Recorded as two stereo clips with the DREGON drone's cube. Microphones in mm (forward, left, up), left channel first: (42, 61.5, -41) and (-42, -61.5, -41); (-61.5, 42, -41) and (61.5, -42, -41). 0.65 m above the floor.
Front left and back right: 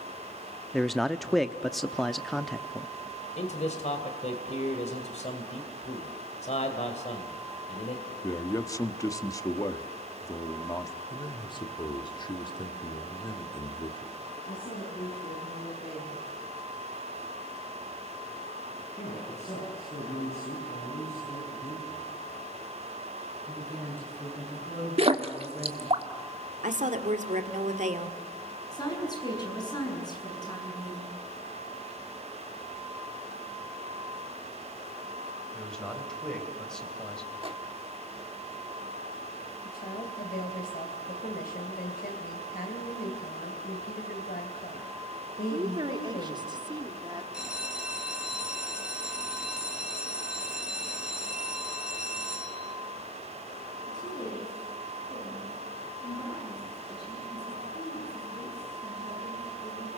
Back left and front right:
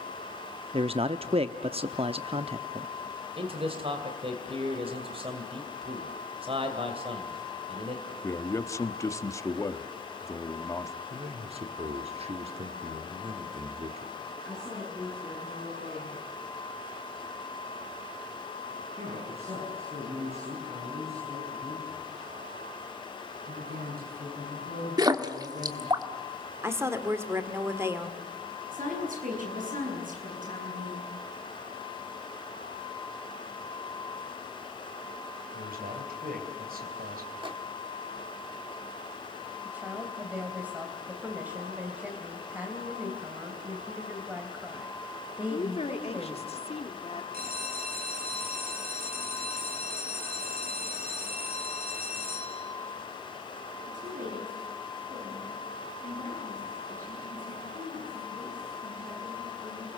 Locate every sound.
0.7 s a man speaking: 30° right, 0.6 m
3.4 s a man speaking: 15° left, 2 m
8.2 s a man speaking: 100° left, 1.2 m
11.1 s a man speaking: 5° left, 1.7 m
14.4 s a woman speaking: 35° left, 7.5 m
19.0 s a man speaking: 15° left, 7 m
23.4 s a woman speaking: 25° right, 8.5 m
25.0 s a splash: 90° right, 1.4 m
26.6 s a woman speaking: 105° right, 1.9 m
28.7 s a woman speaking: 5° right, 7.5 m
35.5 s a man speaking: 30° right, 3 m
37.4 s a microwave: 80° right, 1.2 m
39.6 s a woman speaking: 45° left, 2.5 m
45.5 s a woman speaking: 175° right, 1.5 m
47.3 s a bell: 40° right, 4 m
53.9 s a woman speaking: 5° right, 9.5 m